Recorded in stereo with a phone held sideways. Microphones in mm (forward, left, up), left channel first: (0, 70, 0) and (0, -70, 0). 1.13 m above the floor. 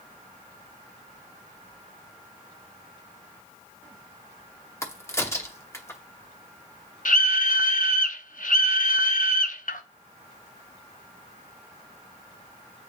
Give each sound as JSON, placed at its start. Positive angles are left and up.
{"t": 4.8, "sound": "a crack", "side_deg": 20, "distance_m": 0.8}
{"t": 7.0, "sound": "a scream", "side_deg": 70, "distance_m": 0.7}